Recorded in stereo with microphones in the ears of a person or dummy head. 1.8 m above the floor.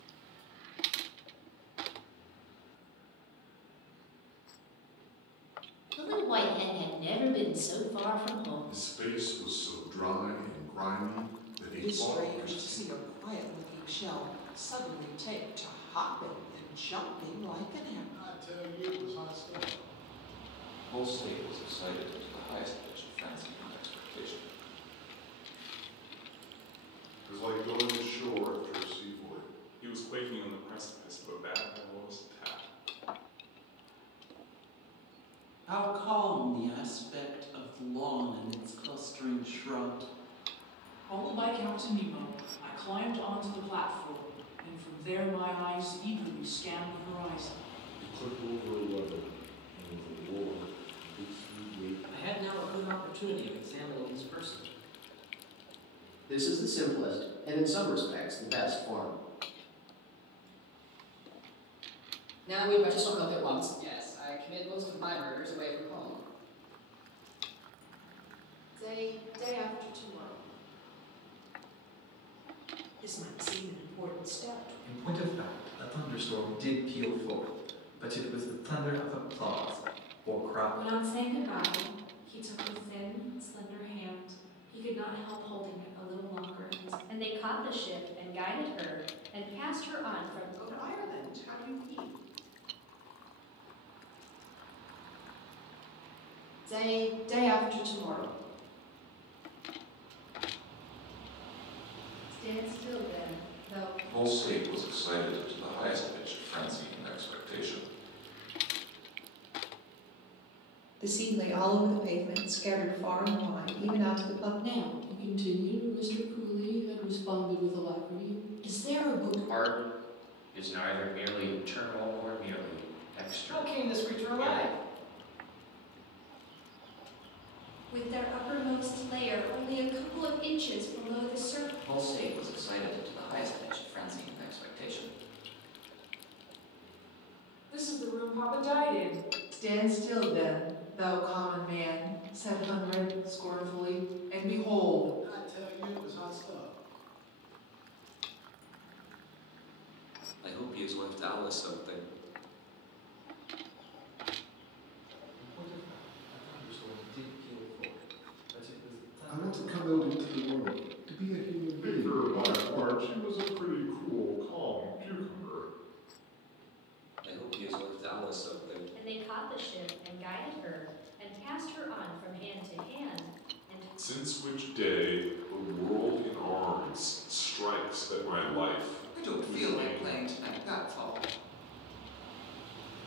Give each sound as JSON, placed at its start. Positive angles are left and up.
{"t": 6.0, "sound": "a woman speaking", "side_deg": 45, "distance_m": 0.7}
{"t": 8.7, "sound": "a man speaking", "side_deg": 70, "distance_m": 1.1}
{"t": 11.8, "sound": "a woman speaking", "side_deg": 20, "distance_m": 0.5}
{"t": 18.1, "sound": "a man speaking", "side_deg": -5, "distance_m": 0.7}
{"t": 20.8, "sound": "a man speaking", "side_deg": 20, "distance_m": 0.8}
{"t": 27.3, "sound": "a man speaking", "side_deg": 35, "distance_m": 1.6}
{"t": 29.8, "sound": "a man speaking", "side_deg": 25, "distance_m": 0.7}
{"t": 35.7, "sound": "a woman speaking", "side_deg": -80, "distance_m": 0.9}
{"t": 41.1, "sound": "a woman speaking", "side_deg": 20, "distance_m": 1.5}
{"t": 48.0, "sound": "a man speaking", "side_deg": -45, "distance_m": 0.9}
{"t": 52.1, "sound": "a man speaking", "side_deg": 85, "distance_m": 0.9}
{"t": 56.3, "sound": "a man speaking", "side_deg": 5, "distance_m": 0.7}
{"t": 62.5, "sound": "a man speaking", "side_deg": -20, "distance_m": 1.0}
{"t": 63.8, "sound": "a man speaking", "side_deg": -15, "distance_m": 1.0}
{"t": 68.8, "sound": "a woman speaking", "side_deg": -60, "distance_m": 0.8}
{"t": 73.0, "sound": "a woman speaking", "side_deg": -45, "distance_m": 0.6}
{"t": 74.8, "sound": "a man speaking", "side_deg": 55, "distance_m": 1.6}
{"t": 80.8, "sound": "a woman speaking", "side_deg": 60, "distance_m": 1.0}
{"t": 87.1, "sound": "a woman speaking", "side_deg": -5, "distance_m": 0.5}
{"t": 90.6, "sound": "a woman speaking", "side_deg": 80, "distance_m": 1.2}
{"t": 96.7, "sound": "a woman speaking", "side_deg": -5, "distance_m": 0.5}
{"t": 102.3, "sound": "a woman speaking", "side_deg": -30, "distance_m": 0.7}
{"t": 104.0, "sound": "a man speaking", "side_deg": -40, "distance_m": 1.0}
{"t": 111.0, "sound": "a woman speaking", "side_deg": -20, "distance_m": 0.8}
{"t": 114.6, "sound": "a woman speaking", "side_deg": 30, "distance_m": 0.9}
{"t": 119.5, "sound": "a man speaking", "side_deg": 40, "distance_m": 1.2}
{"t": 123.5, "sound": "a man speaking", "side_deg": 75, "distance_m": 1.7}
{"t": 127.9, "sound": "a woman speaking", "side_deg": 45, "distance_m": 1.0}
{"t": 131.8, "sound": "a man speaking", "side_deg": 75, "distance_m": 1.5}
{"t": 137.7, "sound": "a woman speaking", "side_deg": 30, "distance_m": 1.4}
{"t": 139.5, "sound": "a woman speaking", "side_deg": 15, "distance_m": 0.9}
{"t": 145.2, "sound": "a man speaking", "side_deg": -50, "distance_m": 0.9}
{"t": 150.4, "sound": "a man speaking", "side_deg": 75, "distance_m": 0.5}
{"t": 155.4, "sound": "a man speaking", "side_deg": -30, "distance_m": 0.8}
{"t": 159.3, "sound": "a man speaking", "side_deg": -65, "distance_m": 0.8}
{"t": 161.8, "sound": "a man speaking", "side_deg": 25, "distance_m": 1.8}
{"t": 167.2, "sound": "a man speaking", "side_deg": -70, "distance_m": 0.9}
{"t": 168.9, "sound": "a woman speaking", "side_deg": 0, "distance_m": 0.9}
{"t": 174.0, "sound": "a man speaking", "side_deg": 35, "distance_m": 0.6}
{"t": 179.2, "sound": "a woman speaking", "side_deg": 70, "distance_m": 0.6}